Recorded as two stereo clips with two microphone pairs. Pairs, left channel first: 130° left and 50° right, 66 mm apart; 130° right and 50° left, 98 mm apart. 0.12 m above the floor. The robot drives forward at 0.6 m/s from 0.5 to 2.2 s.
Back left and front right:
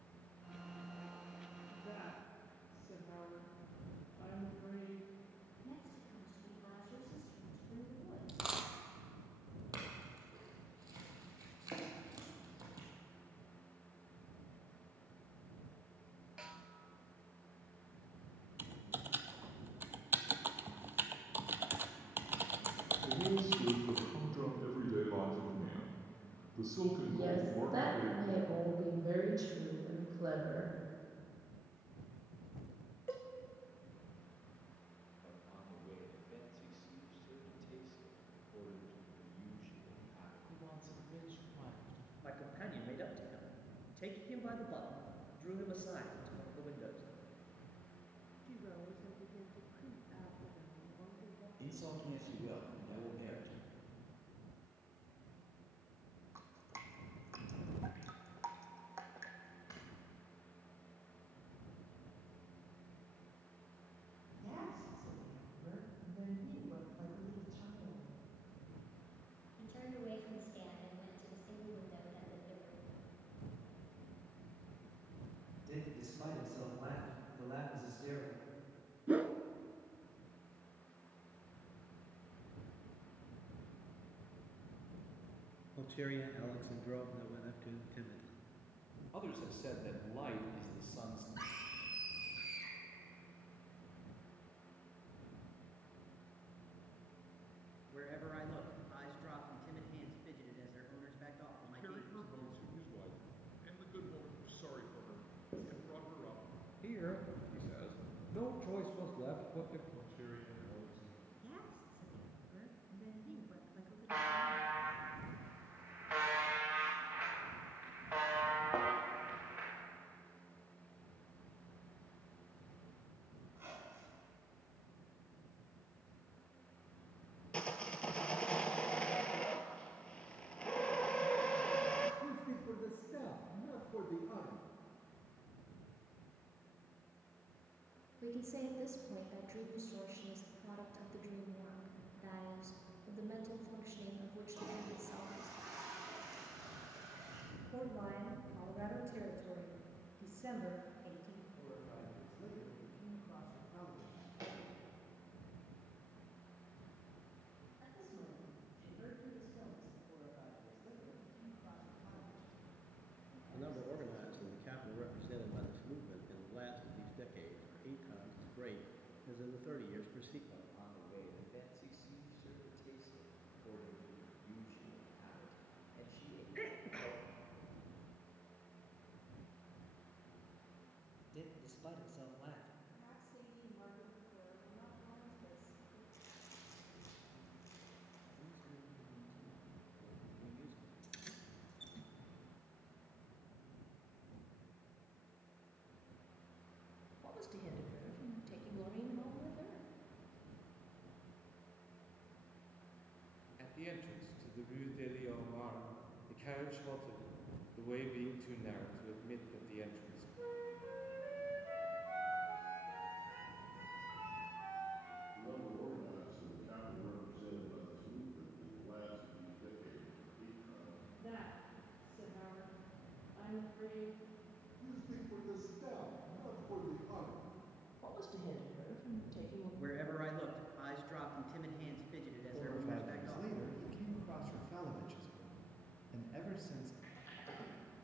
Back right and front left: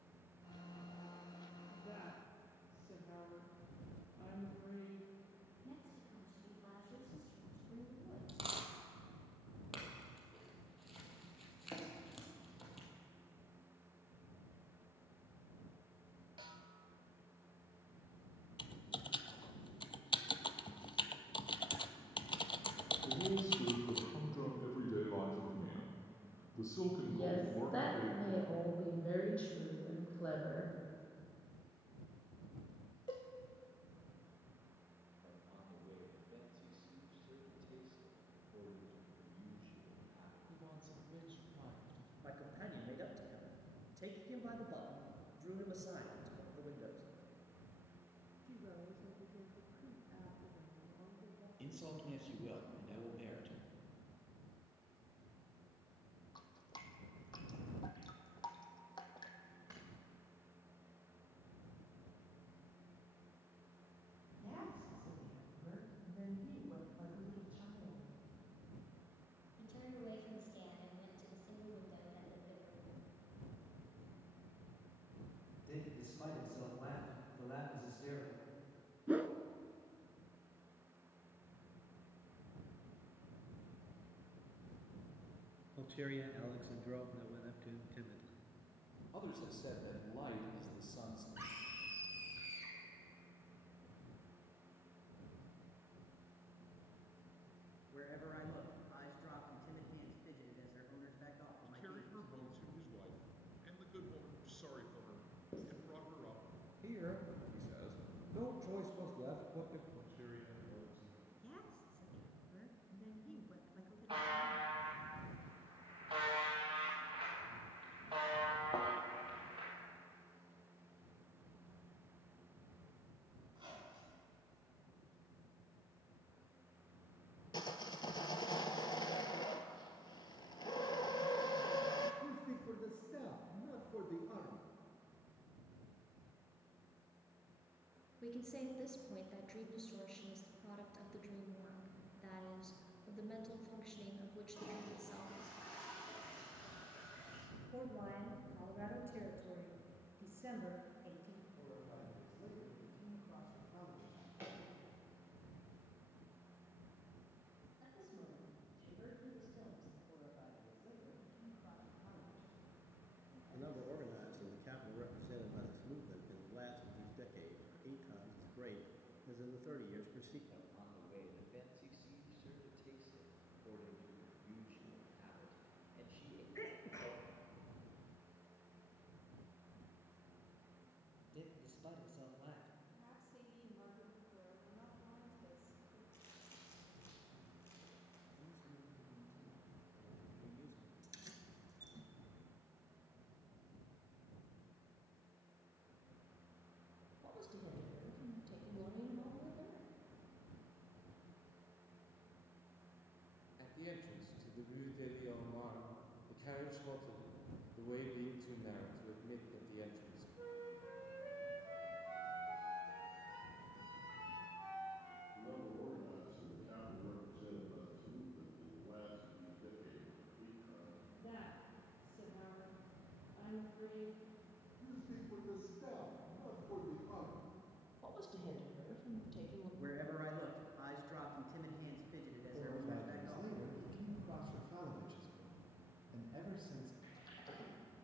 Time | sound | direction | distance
1.7 | a woman speaking | 165° left | 2 m
5.6 | a woman speaking | 160° left | 3 m
8.3 | a dropped coin | 35° left | 1.2 m
9.7 | a clink | 45° right | 3 m
16.4 | a snare drum | 30° left | 0.8 m
18.6 | typing on a keyboard | 100° right | 0.6 m
23.1 | a man speaking | 75° right | 3 m
27.1 | a woman speaking | 55° right | 4 m
33.1 | a cowbell | 175° right | 2 m
35.2 | a man speaking | 40° left | 3 m
40.5 | a woman speaking | 15° left | 3 m
42.2 | a man speaking | 75° left | 2 m
48.5 | a woman speaking | 55° left | 1.3 m
51.6 | a man speaking | 40° right | 3 m
56.4 | dripping | 95° right | 1.1 m
59.7 | snoring | 105° left | 3 m
64.3 | a woman speaking | 30° right | 7 m
69.6 | a woman speaking | 170° right | 3.5 m
75.7 | a man speaking | 55° right | 6.5 m
79.1 | a whoosh | 5° right | 0.6 m
85.8 | a man speaking | 110° left | 1.3 m
89.1 | a man speaking | 160° right | 2.5 m
91.3 | a scream | 115° left | 3.5 m
97.9 | a man speaking | 120° right | 1.9 m
101.7 | a man speaking | 145° left | 1.3 m
105.5 | writing | 105° right | 3 m
106.8 | a man speaking | 80° left | 1.4 m
109.9 | a man speaking | 5° right | 1.8 m
111.3 | a woman speaking | 75° right | 1.6 m
114.1 | a buzzer | 10° left | 4 m
118.7 | a thud | 170° right | 3.5 m
123.5 | a squeak | 5° left | 7 m
127.5 | sawing | 160° right | 0.7 m
132.2 | a man speaking | 160° left | 1.3 m
138.2 | a woman speaking | 50° right | 2 m
144.6 | a toilet flushing | 60° right | 7 m
147.7 | a woman speaking | 15° right | 2 m
151.6 | a man speaking | 175° left | 4.5 m
154.0 | a drawer | 20° right | 6 m
157.8 | a woman speaking | straight ahead | 5.5 m
160.1 | a man speaking | 65° right | 4 m
163.5 | a man speaking | 5° left | 1.3 m
170.5 | a man speaking | 115° left | 2.5 m
176.6 | a sneeze | 165° right | 1.7 m
181.3 | a man speaking | 50° left | 2.5 m
182.9 | a woman speaking | 130° left | 3 m
186.1 | a crack | 165° left | 3 m
188.4 | a man speaking | 85° right | 1.9 m
191.0 | keys jangling | 65° left | 1.2 m
197.2 | a woman speaking | 50° left | 2.5 m
203.6 | a man speaking | 160° right | 2 m
210.4 | a flute | straight ahead | 5.5 m
215.3 | a man speaking | straight ahead | 6.5 m
221.1 | a woman speaking | 115° right | 2.5 m
224.8 | a man speaking | 65° right | 6 m
228.0 | a woman speaking | 140° left | 3 m
229.8 | a man speaking | 55° left | 1.8 m
232.5 | a man speaking | 40° left | 2 m
237.0 | typing on a keyboard | 175° right | 4.5 m